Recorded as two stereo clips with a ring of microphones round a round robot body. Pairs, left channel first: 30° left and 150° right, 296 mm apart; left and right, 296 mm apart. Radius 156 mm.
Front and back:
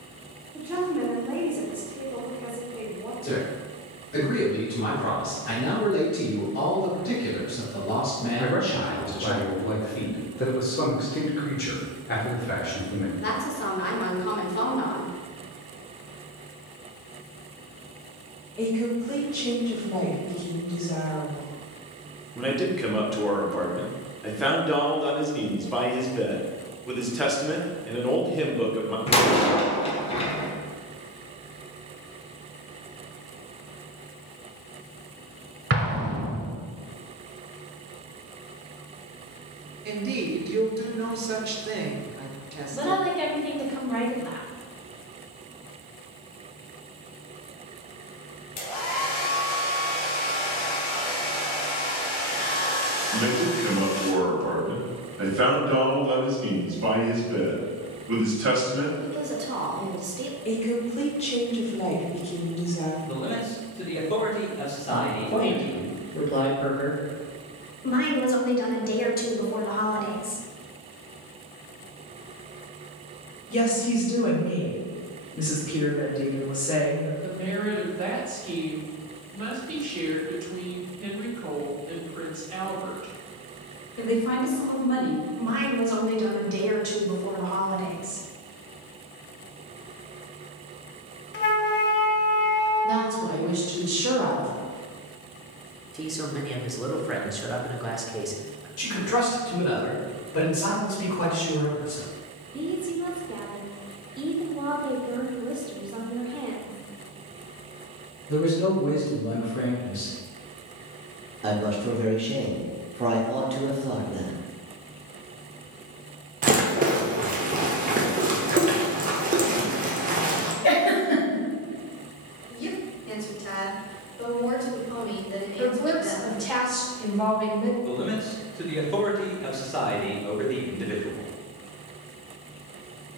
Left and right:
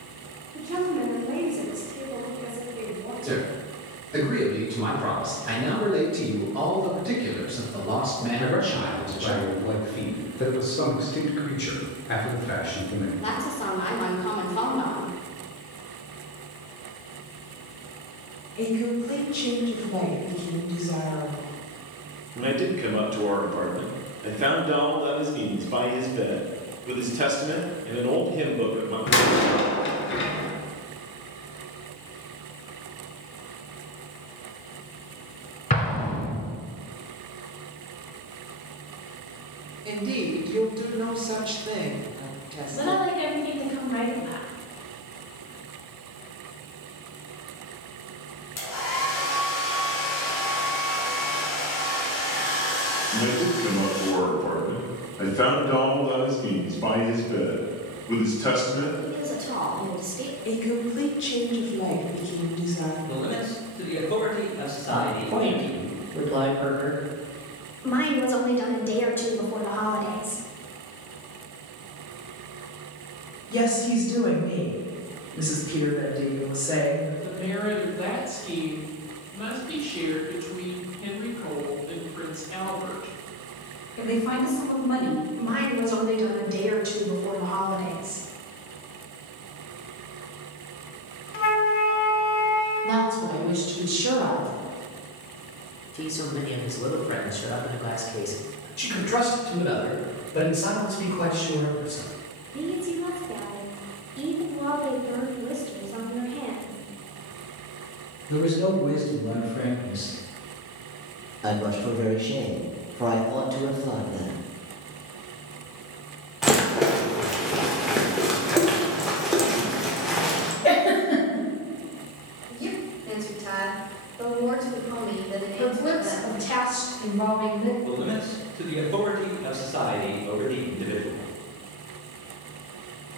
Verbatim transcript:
The gentlemen and ladies at this table look as if they want to. Sir, agreeably to my promise, I now relate to you all the particulars of the lost man or child by your white feet, that it was some extinct creature after the fashion of the men. That's a song I'm uncommon fond on. A complete change of life became desirable. When I did come up to our apartment, I found Donald on his knees by his bed, with his testament and an old hymn book of my own. Indeed, you'll do no such thing, I protest. But I like everything to come right at last. When I did come up to our apartment, I found Donald on his knees by his bed, with his testament. It was a tall and distinct. A complete change of life became desirable. The limits to the authority of society. Thank you, replied Parker. Mine was only done a day or two before the holidays. Yes, he's doing me, Missus Peter Bendigo was saying. The merit of that scheme must be shared between Henry Cole and Prince Albert. If they find a sum of money, mine was only done a day or two before the holidays. That's what I wish to be sure of. See so many of his little friends shut up in a glass case. She could trust it to another, but in silence be quite sure of herself. These you must gather, even while they burn blisters on your hands. There was no wisdom like frankness. I blush for very shame, for I ought to have thought that. Yep, answered Todd. Though more to the pony than an eclipse of tasks involving the limits to the authority of society over the individual.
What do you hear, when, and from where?
0.5 s a woman speaking: 75° right, 1.5 m
3.2 s a man speaking: 5° right, 1.6 m
8.4 s a man speaking: 65° left, 1.1 m
13.2 s a woman speaking: 40° left, 0.9 m
18.6 s a woman speaking: 105° left, 2.0 m
22.4 s a man speaking: 60° right, 1.0 m
29.1 s a door slam: 90° left, 0.6 m
35.7 s an explosion: 155° left, 0.9 m
39.9 s a woman speaking: 150° right, 0.9 m
42.7 s a woman speaking: 120° left, 1.5 m
48.6 s a hair dryer: 40° left, 1.1 m
53.1 s a man speaking: 170° left, 1.9 m
59.0 s a woman speaking: 130° right, 1.1 m
60.5 s a woman speaking: 90° left, 0.9 m
63.0 s a man speaking: 70° left, 1.2 m
64.9 s a man speaking: 25° right, 1.3 m
67.8 s a woman speaking: 15° left, 0.9 m
73.5 s a woman speaking: 35° left, 1.5 m
77.2 s a woman speaking: 155° left, 2.0 m
84.0 s a woman speaking: 75° left, 1.5 m
85.4 s a woman speaking: 145° right, 1.8 m
91.3 s a flute: 65° left, 0.5 m
92.8 s a woman speaking: 115° right, 1.5 m
95.9 s a man speaking: 125° left, 0.8 m
98.8 s a man speaking: 45° left, 1.8 m
102.5 s a woman speaking: 110° right, 0.9 m
108.3 s a man speaking: 70° left, 1.7 m
111.4 s a man speaking: 145° right, 0.8 m
116.4 s a rattle: straight behind, 0.7 m
120.6 s a giggle: 20° left, 1.9 m
122.5 s a woman speaking: 15° right, 1.7 m
125.6 s a woman speaking: 120° left, 1.7 m
127.8 s a man speaking: 60° right, 1.1 m